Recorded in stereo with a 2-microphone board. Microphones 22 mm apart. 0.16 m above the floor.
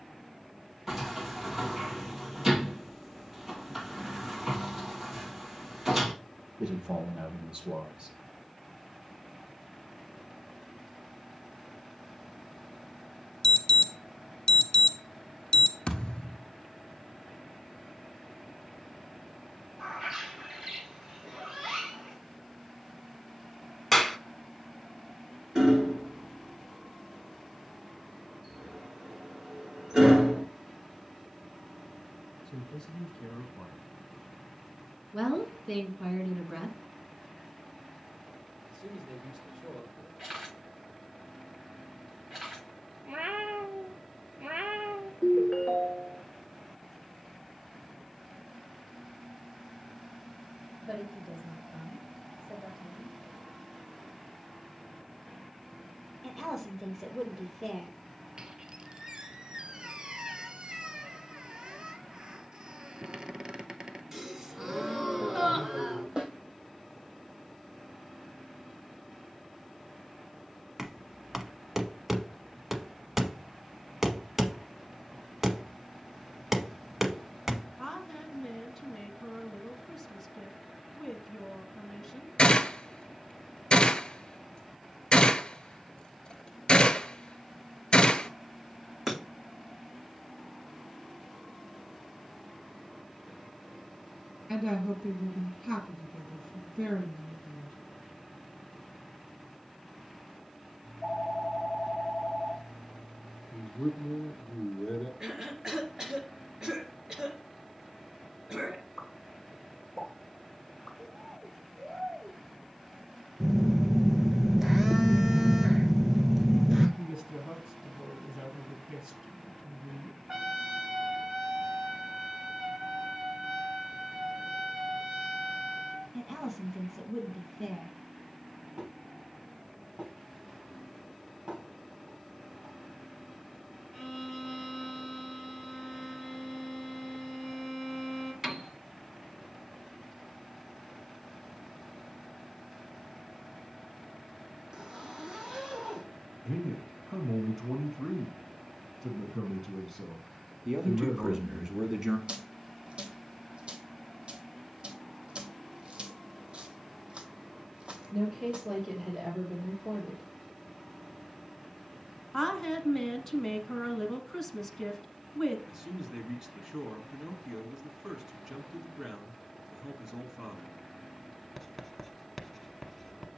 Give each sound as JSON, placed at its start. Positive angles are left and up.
{"t": 0.9, "sound": "a sliding door", "side_deg": -15, "distance_m": 2.0}
{"t": 6.6, "sound": "a man speaking", "side_deg": -40, "distance_m": 4.0}
{"t": 13.4, "sound": "an alarm", "side_deg": 40, "distance_m": 1.0}
{"t": 15.9, "sound": "a thud", "side_deg": 55, "distance_m": 1.1}
{"t": 19.8, "sound": "a bird", "side_deg": -30, "distance_m": 4.0}
{"t": 23.9, "sound": "a clap", "side_deg": 5, "distance_m": 0.8}
{"t": 25.6, "sound": "hammering", "side_deg": -30, "distance_m": 2.0}
{"t": 32.5, "sound": "a man speaking", "side_deg": 25, "distance_m": 1.5}
{"t": 35.1, "sound": "a woman speaking", "side_deg": 0, "distance_m": 2.0}
{"t": 38.7, "sound": "a man speaking", "side_deg": -30, "distance_m": 3.0}
{"t": 40.2, "sound": "a camera shutter", "side_deg": -15, "distance_m": 5.0}
{"t": 43.0, "sound": "a cat meowing", "side_deg": -70, "distance_m": 0.6}
{"t": 45.2, "sound": "a ringtone", "side_deg": 30, "distance_m": 1.3}
{"t": 50.8, "sound": "a woman speaking", "side_deg": -15, "distance_m": 5.0}
{"t": 56.2, "sound": "a woman speaking", "side_deg": -10, "distance_m": 3.0}
{"t": 58.4, "sound": "a squeak", "side_deg": -40, "distance_m": 0.6}
{"t": 64.1, "sound": "a gasp", "side_deg": -25, "distance_m": 1.7}
{"t": 66.2, "sound": "a snare drum", "side_deg": -40, "distance_m": 2.5}
{"t": 70.8, "sound": "knocking", "side_deg": -20, "distance_m": 0.8}
{"t": 77.8, "sound": "a woman speaking", "side_deg": 0, "distance_m": 1.1}
{"t": 82.4, "sound": "a gunshot", "side_deg": 50, "distance_m": 0.7}
{"t": 89.1, "sound": "breaking glass", "side_deg": -15, "distance_m": 3.0}
{"t": 94.5, "sound": "a woman speaking", "side_deg": -5, "distance_m": 3.5}
{"t": 100.8, "sound": "a phone ringing", "side_deg": -15, "distance_m": 3.5}
{"t": 103.5, "sound": "a man speaking", "side_deg": 30, "distance_m": 1.1}
{"t": 105.2, "sound": "a cough", "side_deg": -30, "distance_m": 2.5}
{"t": 109.0, "sound": "a pop", "side_deg": 30, "distance_m": 2.0}
{"t": 111.0, "sound": "a bird", "side_deg": -20, "distance_m": 4.5}
{"t": 113.4, "sound": "a phone buzzing", "side_deg": -15, "distance_m": 1.1}
{"t": 117.0, "sound": "a woman speaking", "side_deg": -40, "distance_m": 3.0}
{"t": 120.3, "sound": "a trumpet", "side_deg": -25, "distance_m": 1.2}
{"t": 126.1, "sound": "a woman speaking", "side_deg": 0, "distance_m": 3.0}
{"t": 128.8, "sound": "dishes clattering", "side_deg": -45, "distance_m": 2.5}
{"t": 133.9, "sound": "a violin", "side_deg": -5, "distance_m": 3.0}
{"t": 138.4, "sound": "a piano", "side_deg": -20, "distance_m": 1.7}
{"t": 144.7, "sound": "a zipper", "side_deg": -35, "distance_m": 2.5}
{"t": 146.4, "sound": "a man speaking", "side_deg": 0, "distance_m": 1.1}
{"t": 150.7, "sound": "a man speaking", "side_deg": -25, "distance_m": 1.0}
{"t": 152.3, "sound": "a dropped coin", "side_deg": -55, "distance_m": 1.1}
{"t": 158.1, "sound": "a woman speaking", "side_deg": -5, "distance_m": 3.0}
{"t": 162.3, "sound": "a woman speaking", "side_deg": 10, "distance_m": 1.1}
{"t": 165.7, "sound": "a man speaking", "side_deg": -30, "distance_m": 1.4}
{"t": 171.6, "sound": "writing", "side_deg": 0, "distance_m": 0.6}